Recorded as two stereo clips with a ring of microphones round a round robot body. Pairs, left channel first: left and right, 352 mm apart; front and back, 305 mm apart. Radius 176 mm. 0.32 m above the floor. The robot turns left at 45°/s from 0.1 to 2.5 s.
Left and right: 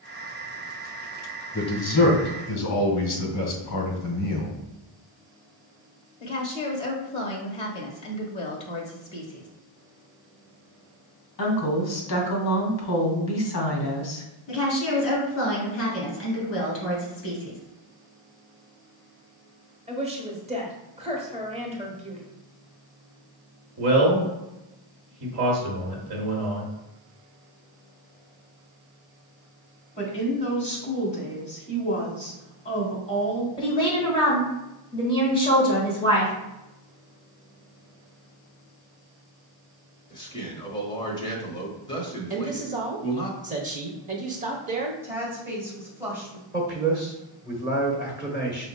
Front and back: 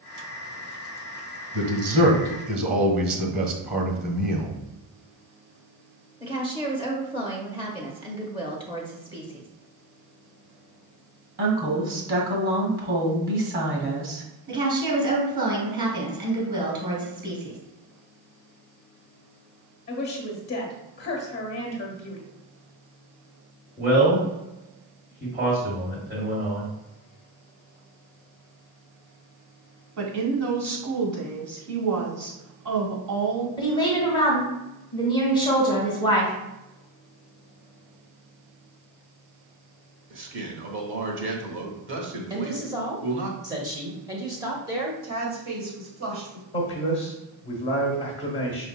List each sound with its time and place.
1.5 s a man speaking: 165° left, 1.5 m; by 4.6 s 125° left, 1.5 m
6.2 s a woman speaking: 135° left, 1.2 m
11.4 s a woman speaking: 135° left, 2 m
14.5 s a woman speaking: 130° left, 2.5 m
19.9 s a woman speaking: 30° right, 1.2 m
23.8 s a man speaking: 105° right, 1.5 m
30.0 s a woman speaking: 155° left, 2.0 m
33.6 s a woman speaking: 45° left, 1.2 m
40.1 s a man speaking: 160° left, 1.3 m
42.3 s a man speaking: 120° right, 0.8 m
45.0 s a woman speaking: 170° right, 1.9 m
46.5 s a man speaking: 40° right, 1.4 m